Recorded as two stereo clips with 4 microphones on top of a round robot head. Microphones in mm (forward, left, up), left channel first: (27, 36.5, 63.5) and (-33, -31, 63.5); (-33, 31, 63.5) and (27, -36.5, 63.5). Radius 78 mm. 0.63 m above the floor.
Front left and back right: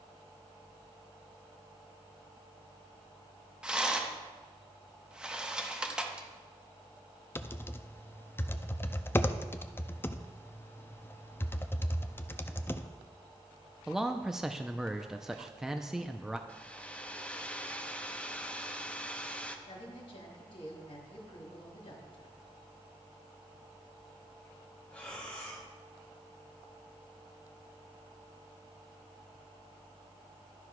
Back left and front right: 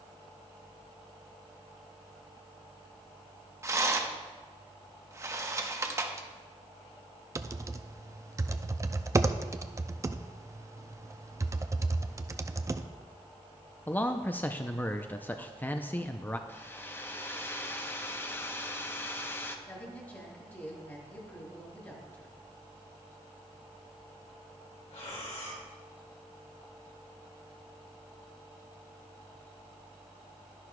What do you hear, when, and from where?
3.6 s a rattle: 60° right, 1.0 m
7.3 s typing on a keyboard: 5° right, 0.5 m
13.9 s a man speaking: 150° left, 0.6 m
16.5 s a hair dryer: 105° left, 0.9 m
19.7 s a woman speaking: 65° left, 1.9 m
24.9 s breathing: 125° left, 3 m